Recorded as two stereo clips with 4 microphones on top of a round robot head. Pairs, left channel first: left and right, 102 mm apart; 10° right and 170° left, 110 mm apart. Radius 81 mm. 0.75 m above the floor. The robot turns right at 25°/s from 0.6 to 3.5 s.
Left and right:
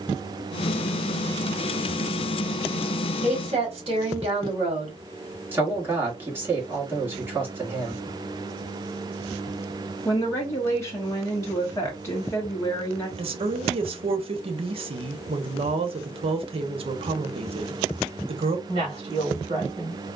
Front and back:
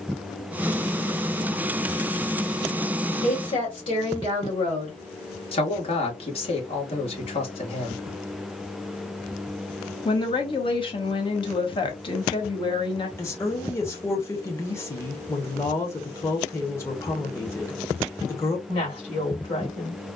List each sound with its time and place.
3.2 s a woman speaking: 60° right, 2.5 m; by 5.0 s 50° right, 2.5 m
5.5 s a man speaking: 20° right, 1.6 m
10.1 s a woman speaking: 25° left, 1.3 m
13.2 s a woman speaking: 75° right, 1.0 m
18.7 s a woman speaking: 50° right, 2.5 m